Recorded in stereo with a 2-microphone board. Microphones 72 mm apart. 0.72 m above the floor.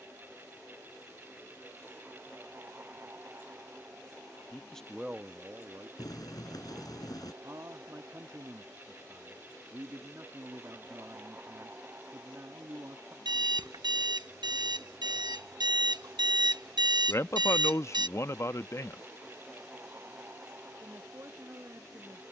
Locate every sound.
4.5 s a man speaking: 25° left (ahead or behind); by 5.9 s 45° right (ahead or behind)
6.0 s boiling: 65° left (ahead or behind)
7.4 s a man speaking: 40° right (ahead or behind)
13.2 s an alarm clock: 90° right
17.1 s a man speaking: 45° left (ahead or behind)
20.8 s a woman speaking: 45° right (ahead or behind)